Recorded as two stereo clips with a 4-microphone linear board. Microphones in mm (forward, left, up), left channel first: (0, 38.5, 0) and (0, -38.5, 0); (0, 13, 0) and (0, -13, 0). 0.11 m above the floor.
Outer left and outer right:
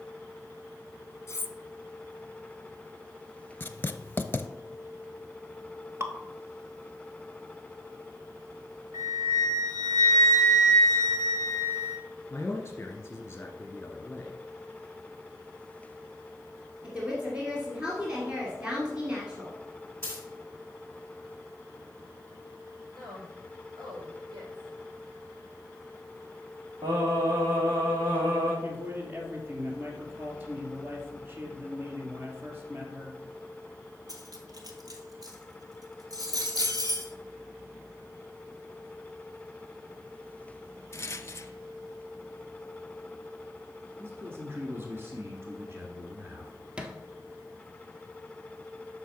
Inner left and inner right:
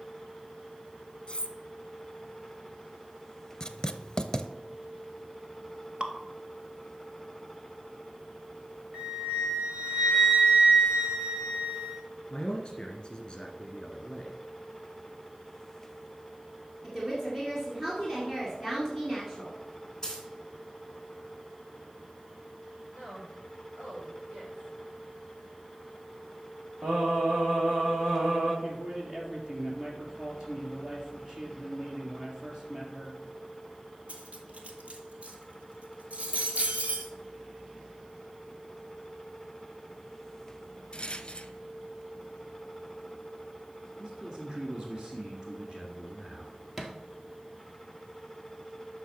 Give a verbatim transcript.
My own experience is exactly the other way. If the roots are vigorous and healthy, that hair is bound to be natural. Oh. Oh, yes. Uh, I've avoided everything that might recall to me the life that she had been leading when I first met her. This pleasantry was received with a general laugh.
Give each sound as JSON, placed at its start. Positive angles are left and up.
{"t": 1.3, "sound": "cutlery clinking", "side_deg": 35, "distance_m": 1.0}
{"t": 3.6, "sound": "writing", "side_deg": 25, "distance_m": 0.6}
{"t": 6.0, "sound": "dripping", "side_deg": -35, "distance_m": 0.8}
{"t": 8.9, "sound": "a flute", "side_deg": -50, "distance_m": 2.0}
{"t": 12.3, "sound": "a man speaking", "side_deg": 25, "distance_m": 1.8}
{"t": 16.8, "sound": "a woman speaking", "side_deg": -15, "distance_m": 2.0}
{"t": 20.0, "sound": "a dropped coin", "side_deg": 20, "distance_m": 3.0}
{"t": 22.9, "sound": "a woman speaking", "side_deg": -75, "distance_m": 5.0}
{"t": 26.8, "sound": "singing", "side_deg": -75, "distance_m": 3.5}
{"t": 28.6, "sound": "a man speaking", "side_deg": -30, "distance_m": 3.0}
{"t": 34.1, "sound": "cutlery clinking", "side_deg": -60, "distance_m": 1.6}
{"t": 40.9, "sound": "a rattle", "side_deg": 40, "distance_m": 0.7}
{"t": 44.0, "sound": "a man speaking", "side_deg": -30, "distance_m": 1.6}
{"t": 46.8, "sound": "a thud", "side_deg": -15, "distance_m": 1.3}